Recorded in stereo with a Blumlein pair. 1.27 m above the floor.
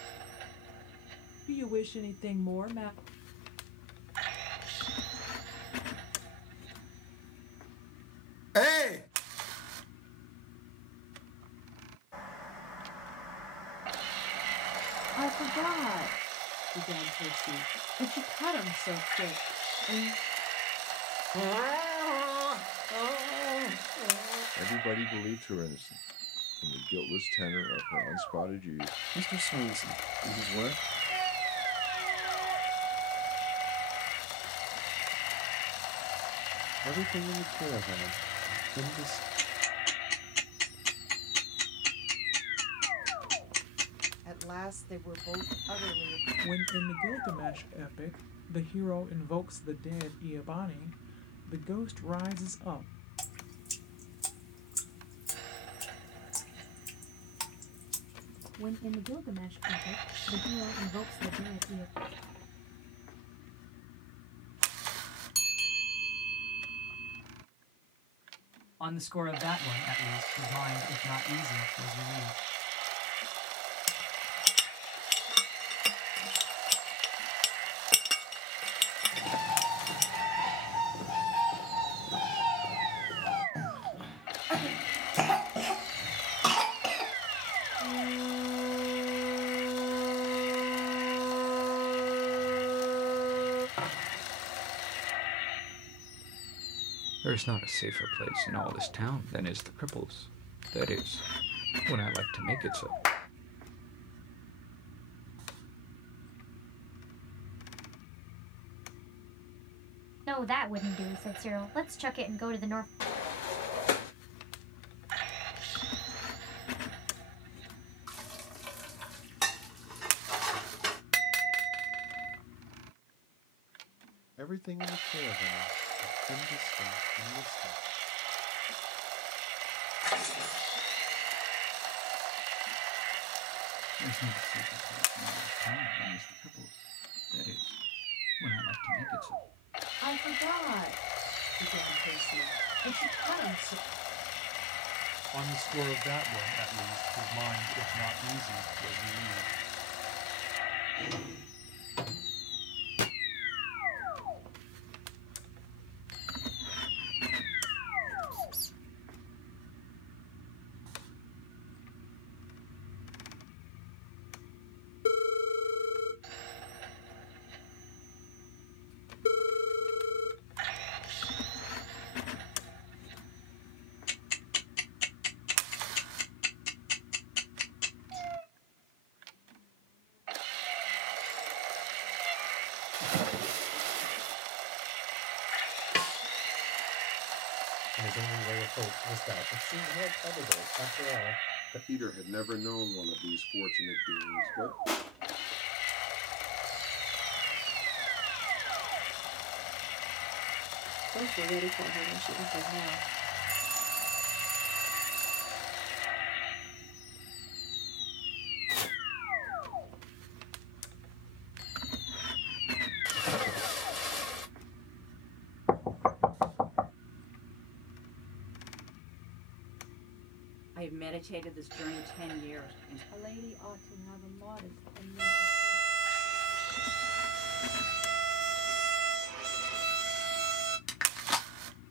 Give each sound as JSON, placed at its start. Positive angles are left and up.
{"t": 1.5, "sound": "a woman speaking", "azimuth_deg": 45, "distance_m": 0.9}
{"t": 8.6, "sound": "a shout", "azimuth_deg": 20, "distance_m": 1.0}
{"t": 12.1, "sound": "a bird", "azimuth_deg": 30, "distance_m": 1.8}
{"t": 15.2, "sound": "a woman speaking", "azimuth_deg": 25, "distance_m": 1.3}
{"t": 21.3, "sound": "crying", "azimuth_deg": -20, "distance_m": 0.7}
{"t": 24.6, "sound": "a man speaking", "azimuth_deg": 40, "distance_m": 0.7}
{"t": 29.1, "sound": "a man speaking", "azimuth_deg": -5, "distance_m": 1.6}
{"t": 31.1, "sound": "a flute", "azimuth_deg": -20, "distance_m": 1.4}
{"t": 36.8, "sound": "a man speaking", "azimuth_deg": 10, "distance_m": 0.9}
{"t": 39.4, "sound": "ticking", "azimuth_deg": 30, "distance_m": 2.0}
{"t": 44.2, "sound": "a woman speaking", "azimuth_deg": -10, "distance_m": 1.3}
{"t": 46.4, "sound": "a woman speaking", "azimuth_deg": 30, "distance_m": 1.0}
{"t": 53.2, "sound": "dripping", "azimuth_deg": 10, "distance_m": 1.2}
{"t": 58.6, "sound": "a woman speaking", "azimuth_deg": -25, "distance_m": 1.3}
{"t": 62.0, "sound": "a dropped coin", "azimuth_deg": 5, "distance_m": 1.8}
{"t": 65.3, "sound": "a bell", "azimuth_deg": 10, "distance_m": 1.4}
{"t": 68.8, "sound": "a man speaking", "azimuth_deg": 25, "distance_m": 2.5}
{"t": 73.9, "sound": "a rattle", "azimuth_deg": 10, "distance_m": 0.5}
{"t": 79.1, "sound": "a bird", "azimuth_deg": 25, "distance_m": 1.6}
{"t": 83.5, "sound": "a cough", "azimuth_deg": -5, "distance_m": 0.5}
{"t": 87.8, "sound": "a flute", "azimuth_deg": -10, "distance_m": 1.2}
{"t": 93.8, "sound": "a dropped coin", "azimuth_deg": 35, "distance_m": 1.8}
{"t": 97.2, "sound": "a man speaking", "azimuth_deg": -20, "distance_m": 0.8}
{"t": 103.0, "sound": "a clap", "azimuth_deg": 35, "distance_m": 0.6}
{"t": 110.3, "sound": "a woman speaking", "azimuth_deg": -15, "distance_m": 1.5}
{"t": 113.0, "sound": "a sliding door", "azimuth_deg": 55, "distance_m": 0.7}
{"t": 118.1, "sound": "dishes clattering", "azimuth_deg": 0, "distance_m": 0.9}
{"t": 121.1, "sound": "a bell", "azimuth_deg": -10, "distance_m": 1.1}
{"t": 124.4, "sound": "a man speaking", "azimuth_deg": 25, "distance_m": 0.8}
{"t": 130.0, "sound": "a drawer", "azimuth_deg": 10, "distance_m": 1.6}
{"t": 134.0, "sound": "a man speaking", "azimuth_deg": 25, "distance_m": 2.5}
{"t": 140.0, "sound": "a woman speaking", "azimuth_deg": 60, "distance_m": 1.2}
{"t": 145.3, "sound": "a man speaking", "azimuth_deg": -20, "distance_m": 1.3}
{"t": 151.0, "sound": "a drawer", "azimuth_deg": 5, "distance_m": 1.5}
{"t": 153.0, "sound": "a gunshot", "azimuth_deg": 60, "distance_m": 1.1}
{"t": 158.3, "sound": "a squeak", "azimuth_deg": -10, "distance_m": 2.5}
{"t": 165.1, "sound": "a phone ringing", "azimuth_deg": 65, "distance_m": 0.9}
{"t": 174.1, "sound": "ticking", "azimuth_deg": 40, "distance_m": 0.9}
{"t": 178.1, "sound": "a cat meowing", "azimuth_deg": 0, "distance_m": 2.0}
{"t": 182.9, "sound": "a splash", "azimuth_deg": -45, "distance_m": 0.7}
{"t": 185.9, "sound": "a snare drum", "azimuth_deg": 25, "distance_m": 2.0}
{"t": 188.0, "sound": "a man speaking", "azimuth_deg": 5, "distance_m": 2.0}
{"t": 191.9, "sound": "a man speaking", "azimuth_deg": 35, "distance_m": 2.0}
{"t": 194.9, "sound": "crushing", "azimuth_deg": 5, "distance_m": 0.8}
{"t": 201.1, "sound": "a woman speaking", "azimuth_deg": 20, "distance_m": 2.0}
{"t": 203.5, "sound": "a phone ringing", "azimuth_deg": -5, "distance_m": 1.7}
{"t": 208.7, "sound": "chopping", "azimuth_deg": 40, "distance_m": 1.2}
{"t": 213.1, "sound": "a splash", "azimuth_deg": 20, "distance_m": 2.5}
{"t": 215.7, "sound": "knocking", "azimuth_deg": 15, "distance_m": 0.5}
{"t": 220.8, "sound": "a woman speaking", "azimuth_deg": -10, "distance_m": 2.0}
{"t": 223.1, "sound": "a woman speaking", "azimuth_deg": 20, "distance_m": 1.5}
{"t": 225.2, "sound": "a violin", "azimuth_deg": -30, "distance_m": 0.9}
{"t": 230.9, "sound": "crushing", "azimuth_deg": 25, "distance_m": 1.3}